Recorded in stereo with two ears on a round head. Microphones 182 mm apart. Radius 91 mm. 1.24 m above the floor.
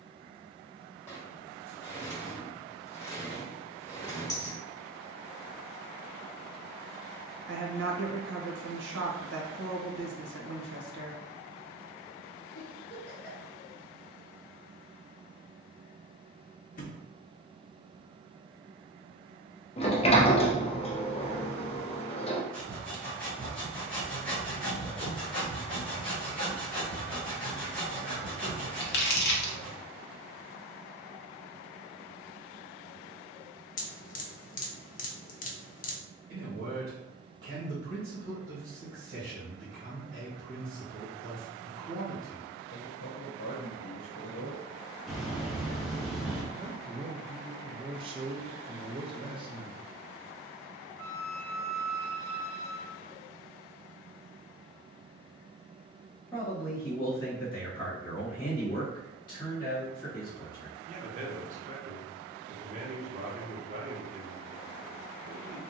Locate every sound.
1.1 s a sliding door: 15° left (ahead or behind), 1.0 m
7.5 s a woman speaking: 60° right (ahead or behind), 1.0 m
12.6 s a giggle: 50° left (ahead or behind), 0.9 m
16.8 s a thud: 40° left (ahead or behind), 0.9 m
19.8 s a sliding door: 30° left (ahead or behind), 0.5 m
22.5 s sawing: 5° left (ahead or behind), 1.4 m
28.8 s crumpling: 55° left (ahead or behind), 0.8 m
33.8 s dripping: 40° left (ahead or behind), 0.5 m
36.3 s a man speaking: 50° right (ahead or behind), 1.2 m
42.7 s a man speaking: 70° left (ahead or behind), 1.1 m
45.1 s a bird: 5° right (ahead or behind), 0.8 m
46.5 s a man speaking: 25° right (ahead or behind), 0.6 m
51.0 s a flute: 20° right (ahead or behind), 0.6 m
56.3 s a man speaking: 10° left (ahead or behind), 1.4 m
60.9 s a man speaking: 35° right (ahead or behind), 0.9 m